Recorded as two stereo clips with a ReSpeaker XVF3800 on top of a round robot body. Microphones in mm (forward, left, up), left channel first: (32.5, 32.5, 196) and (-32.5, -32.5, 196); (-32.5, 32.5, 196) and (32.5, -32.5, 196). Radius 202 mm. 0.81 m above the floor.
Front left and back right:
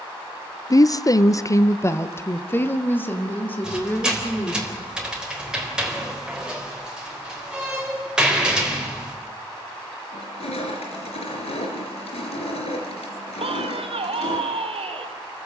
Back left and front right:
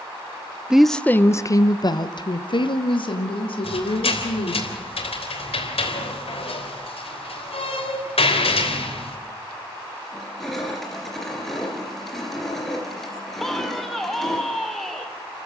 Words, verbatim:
These things came about through a fatal resemblance of the will of being.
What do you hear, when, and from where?
0.7 s a woman speaking: 30° left, 0.9 m; by 4.6 s 120° left, 3.5 m
3.6 s a squeak: 145° left, 3.5 m
10.1 s crushing: 50° left, 3 m
13.4 s a man speaking: 135° right, 3.5 m